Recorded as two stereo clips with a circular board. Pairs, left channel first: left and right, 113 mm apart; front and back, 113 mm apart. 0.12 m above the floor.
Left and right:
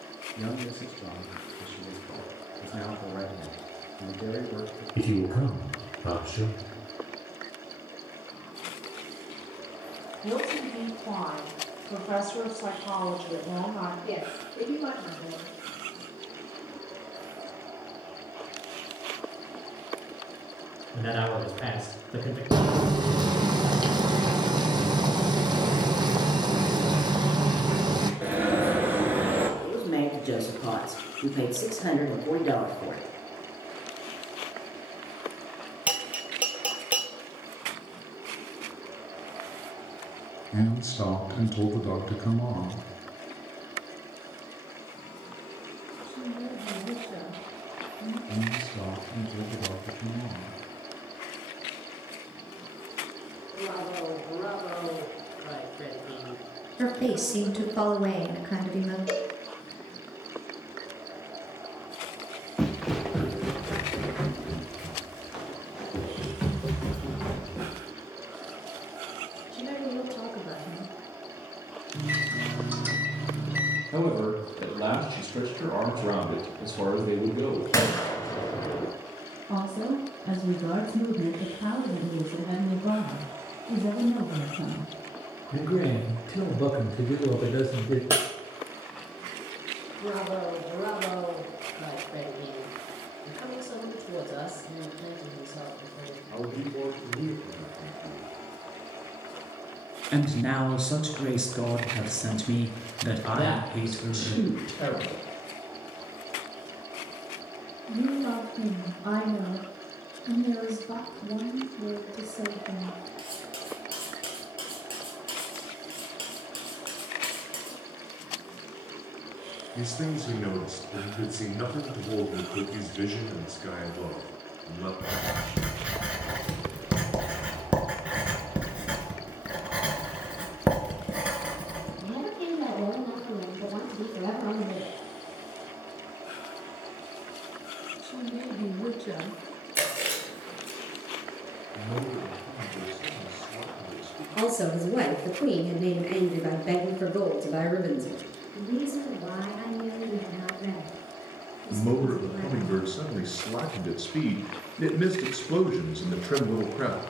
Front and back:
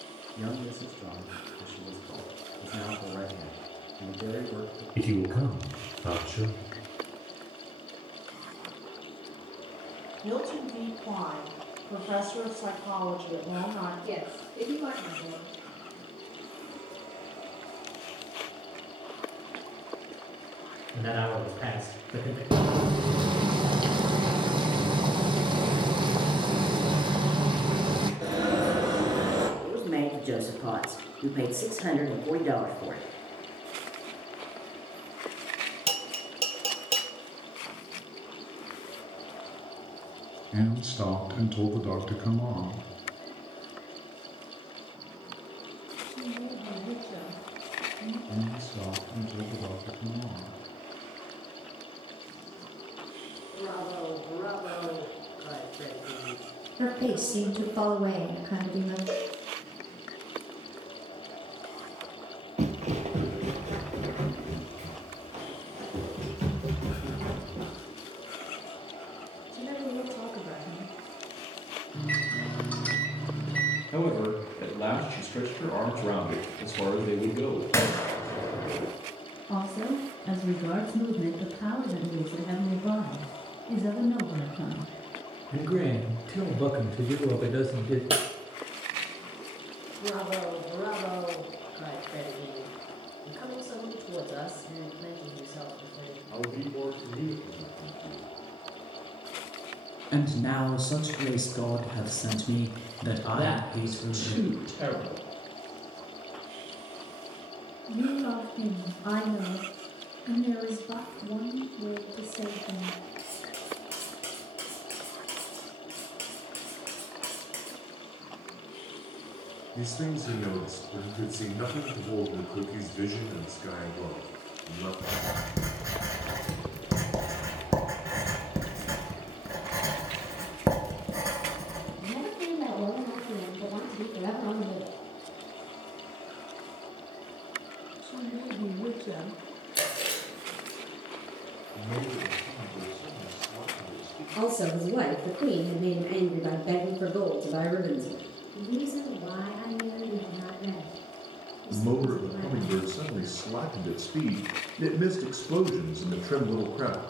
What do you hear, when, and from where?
0.4 s a man speaking: 145° left, 1.1 m
5.0 s a man speaking: 100° left, 1.6 m
10.2 s a woman speaking: 175° left, 2.5 m
14.0 s a woman speaking: 130° left, 2.5 m
20.9 s a man speaking: 170° right, 1.5 m
22.5 s boiling: 140° right, 0.7 m
28.2 s an alarm: 155° right, 1.0 m
29.6 s a man speaking: 120° left, 1.5 m
35.9 s a bell: 165° right, 0.6 m
40.5 s a man speaking: 110° left, 1.2 m
46.1 s a woman speaking: 150° left, 1.8 m
48.3 s a man speaking: 120° left, 2.5 m
53.6 s a woman speaking: 30° left, 1.3 m
56.8 s a woman speaking: straight behind, 2.0 m
59.1 s a cowbell: 175° left, 3 m
62.6 s footsteps: 175° left, 0.6 m; by 67.8 s 175° right, 3.5 m
69.5 s a woman speaking: 165° right, 1.6 m
71.9 s a microwave: 55° right, 0.9 m
73.9 s a man speaking: 60° right, 1.8 m
77.7 s a gunshot: 50° left, 1.3 m
79.5 s a woman speaking: 85° right, 1.4 m
85.5 s a man speaking: 90° left, 1.3 m
88.1 s breaking glass: 155° right, 2.5 m
90.0 s a woman speaking: 115° right, 2.0 m
96.3 s a man speaking: 70° right, 2 m
100.1 s a woman speaking: 10° right, 1.3 m
103.3 s a woman speaking: 130° left, 2.5 m
107.9 s a woman speaking: 60° right, 1.5 m
113.2 s cutlery clinking: 115° right, 1.3 m
119.8 s a man speaking: 15° right, 1.6 m
125.0 s writing: 160° right, 1.1 m
132.0 s a woman speaking: 75° right, 2.5 m
138.0 s a woman speaking: straight behind, 1.5 m
139.8 s chewing: 25° right, 2.5 m
141.8 s a man speaking: 100° right, 2.5 m
144.3 s a woman speaking: straight behind, 2.5 m
148.5 s a woman speaking: 30° right, 2 m
151.7 s a man speaking: 170° left, 1.2 m